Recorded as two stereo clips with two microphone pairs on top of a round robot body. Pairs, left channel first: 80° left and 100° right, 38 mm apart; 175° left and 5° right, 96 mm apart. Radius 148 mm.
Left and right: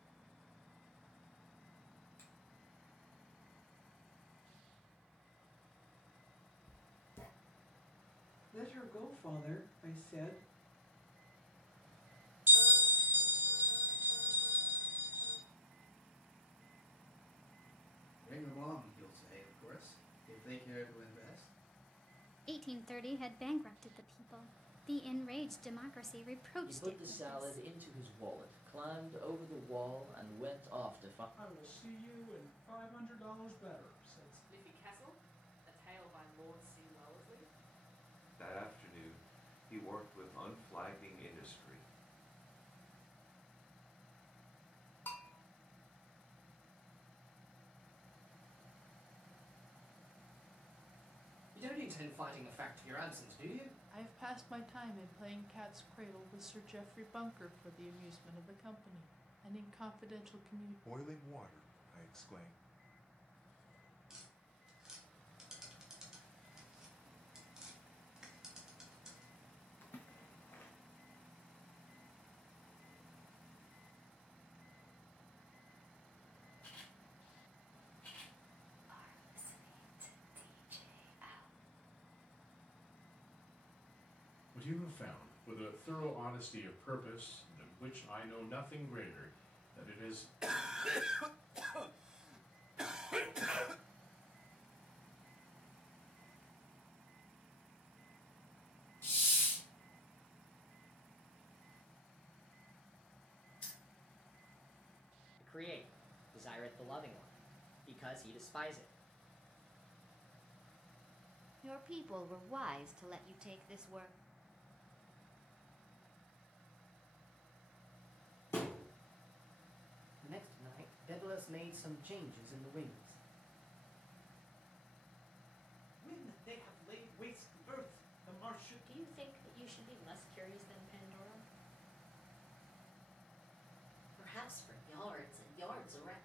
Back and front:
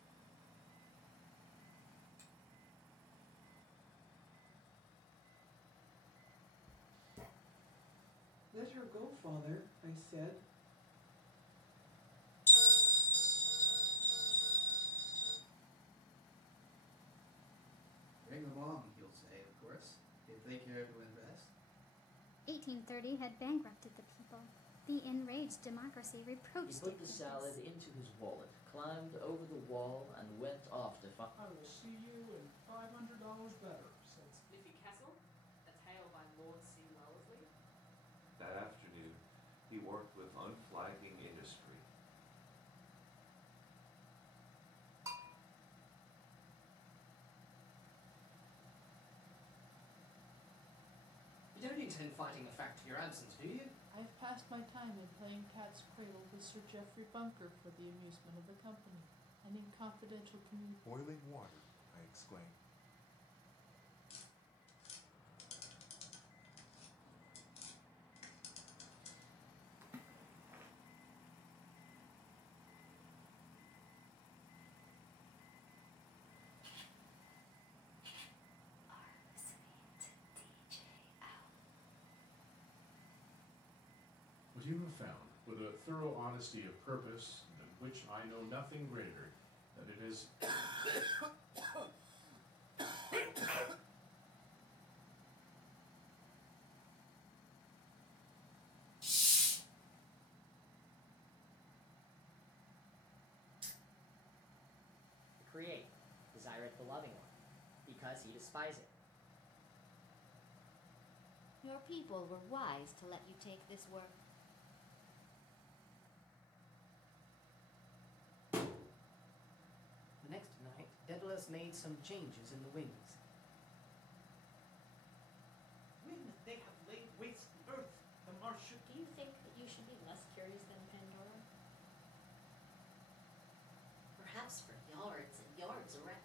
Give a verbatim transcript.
Let her go, Father, I said. Bring them along, he'll say, of course, if they care to invest. eighteen thirty had bankrupted the people. The enraged democracy reproached it. He put the salad into his wallet, climbed over the wall, and went off to find... I will see you in five hundred dollars better, said Spiffy Castle, a tale by Lord C. Wellesley. That afternoon, he worked with unflagging industry. You don't intend finding a fact of your absence, do you? I've passed my time in playing cat's cradle with Sir Geoffrey Bunker for the amusement of the company, and in confidential communication. Boiling water, I exclaimed. What you have found, with a thorough honesty of purpose, than which I know nothing greater, that it is... The Creator desireth the loving one, because he despiseth. Your people were wise to let you take this work. The next night, Daedalus made some changes in the wings. When they have laid waste the earth, the marsh should... Do you think that you should be less curious than Pandora? Perhaps for yards and yards around.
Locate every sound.
2.2 s a finger snap: 60° left, 1.4 m
6.7 s writing: 65° left, 0.6 m
8.5 s a woman speaking: 35° left, 2 m
12.5 s a bell: 115° right, 1.2 m
18.2 s a man speaking: 60° left, 2 m
22.5 s a woman speaking: 170° left, 0.6 m
26.7 s a man speaking: 115° right, 1.4 m
31.4 s a woman speaking: 20° left, 2.5 m
34.5 s a woman speaking: 125° right, 2 m
38.4 s a man speaking: 25° left, 1.7 m
45.1 s a bell: 60° left, 0.5 m
51.5 s a man speaking: 120° right, 2.0 m
53.9 s a woman speaking: 25° right, 0.8 m
60.9 s a man speaking: 155° left, 0.8 m
64.1 s tapping: 175° right, 0.8 m
69.8 s a splash: 65° left, 0.6 m
76.6 s a camera shutter: 40° left, 1.6 m
78.9 s whispering: 120° right, 2.5 m
84.5 s a man speaking: 45° left, 1.8 m
90.4 s a cough: 35° right, 0.7 m
93.1 s a sneeze: 75° right, 0.9 m
99.0 s a hiss: 90° left, 1.5 m
103.6 s keys jangling: 30° left, 1.0 m
105.4 s a man speaking: straight ahead, 1.0 m
111.6 s a woman speaking: 160° right, 0.7 m
118.5 s a thud: 70° left, 1.2 m
120.2 s a man speaking: 90° right, 1.7 m
126.0 s a man speaking: 70° left, 2 m
128.9 s a woman speaking: 165° left, 1.5 m
134.2 s a woman speaking: 70° left, 2.5 m